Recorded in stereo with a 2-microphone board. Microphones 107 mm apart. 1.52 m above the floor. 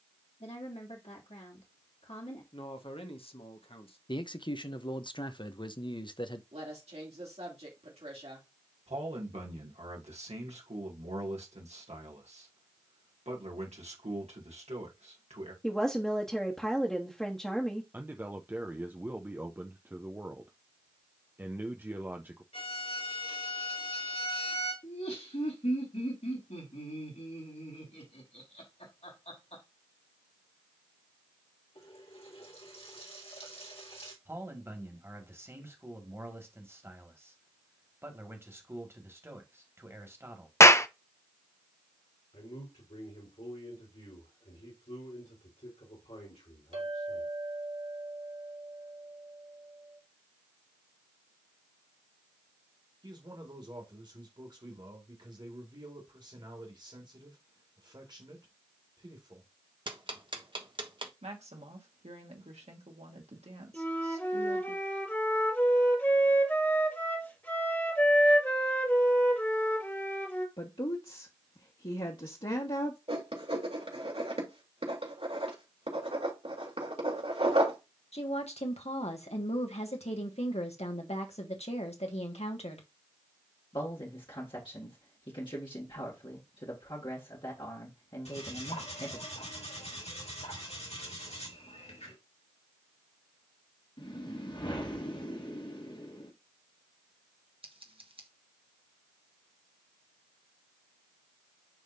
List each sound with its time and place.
0.4 s a woman speaking: 80° left, 2.5 m
2.5 s a man speaking: 60° left (ahead or behind), 1.2 m
4.1 s a man speaking: 45° left (ahead or behind), 0.7 m
6.5 s a woman speaking: 70° right (ahead or behind), 2.5 m
8.9 s a man speaking: 85° right, 2 m
15.6 s a woman speaking: centre (ahead or behind), 0.9 m
17.9 s a man speaking: 20° right (ahead or behind), 0.6 m
22.5 s a violin: 70° left (ahead or behind), 5.5 m
24.8 s laughter: 80° left, 4.5 m
31.8 s a running tap: 70° left (ahead or behind), 3 m
34.2 s a man speaking: 20° right (ahead or behind), 1.8 m
40.6 s a clap: 25° left (ahead or behind), 0.6 m
42.3 s a man speaking: 85° left, 4 m
46.7 s a clink: 60° right (ahead or behind), 2 m
53.0 s a man speaking: 40° right (ahead or behind), 1.9 m
59.9 s ticking: 50° right (ahead or behind), 1.1 m
61.2 s a woman speaking: 80° right, 2 m
63.7 s a flute: 20° left (ahead or behind), 1.8 m
70.6 s a woman speaking: 50° left (ahead or behind), 1.2 m
73.1 s writing: 70° right (ahead or behind), 3.5 m
78.1 s a woman speaking: 75° left (ahead or behind), 1.6 m
83.7 s a man speaking: 45° left (ahead or behind), 2.0 m
88.2 s cutlery clinking: 80° left, 4.5 m
94.0 s a whoosh: 45° left (ahead or behind), 1.2 m
97.6 s scissors: 55° right (ahead or behind), 1.2 m